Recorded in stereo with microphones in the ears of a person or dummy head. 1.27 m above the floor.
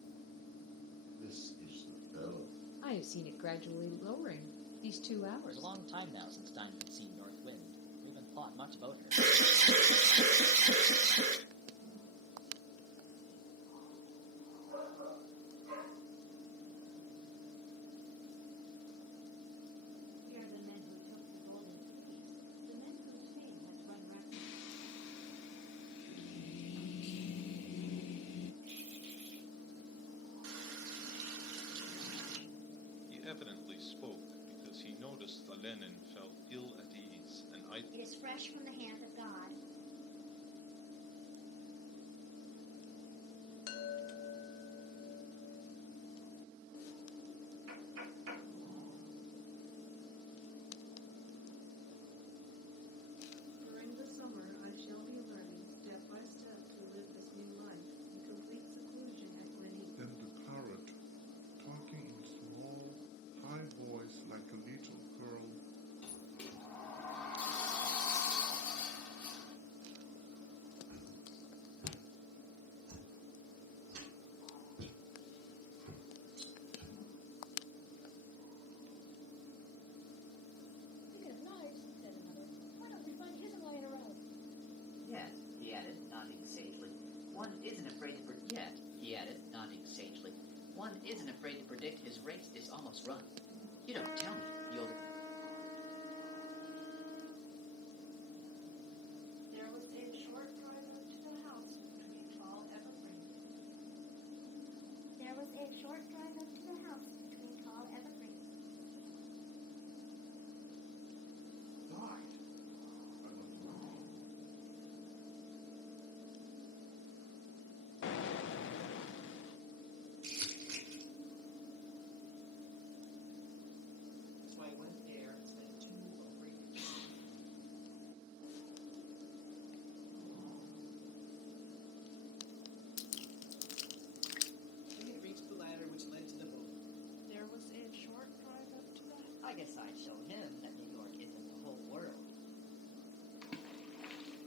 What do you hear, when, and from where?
1.2 s a man speaking: 50° right (ahead or behind), 5 m
2.8 s a woman speaking: 65° left (ahead or behind), 0.6 m
5.5 s a man speaking: 25° right (ahead or behind), 0.7 m
9.1 s an alarm: 40° right (ahead or behind), 1.7 m
14.7 s a shout: 65° right (ahead or behind), 2.5 m
20.2 s a woman speaking: 80° right, 1.4 m
24.3 s singing: 60° left (ahead or behind), 0.9 m
28.6 s keys jangling: 75° right (ahead or behind), 5 m
30.4 s a running tap: 75° right (ahead or behind), 1.1 m
33.1 s a man speaking: 5° right (ahead or behind), 1.1 m
37.9 s a woman speaking: 40° right (ahead or behind), 1.7 m
43.7 s a chime: 40° left (ahead or behind), 0.5 m
47.7 s knocking: 80° right, 5.5 m
53.6 s a woman speaking: 70° right (ahead or behind), 2 m
60.0 s a man speaking: 50° right (ahead or behind), 1.0 m
66.0 s a sliding door: 5° left (ahead or behind), 1.8 m
70.9 s a whoosh: 85° right, 2.5 m
76.3 s cutlery clinking: 55° right (ahead or behind), 2 m
81.1 s a woman speaking: 20° left (ahead or behind), 2.5 m
85.0 s a man speaking: 10° left (ahead or behind), 1.9 m
88.4 s a man speaking: 5° left (ahead or behind), 2.5 m
93.9 s a trumpet: 15° left (ahead or behind), 2 m
99.5 s a woman speaking: 80° right, 5 m
105.2 s a woman speaking: 10° left (ahead or behind), 1.9 m
111.9 s a man speaking: 45° right (ahead or behind), 3 m
118.0 s an explosion: 60° left (ahead or behind), 0.9 m
120.2 s crumpling: 75° right (ahead or behind), 6 m
124.5 s a woman speaking: 80° right, 5 m
126.7 s an explosion: 30° left (ahead or behind), 2.5 m
133.0 s dripping: 40° left (ahead or behind), 0.6 m
135.0 s a man speaking: 85° left, 2.5 m
137.3 s a woman speaking: 55° left (ahead or behind), 1.0 m
139.4 s a woman speaking: 35° left (ahead or behind), 1.3 m
143.4 s a splash: centre (ahead or behind), 1.1 m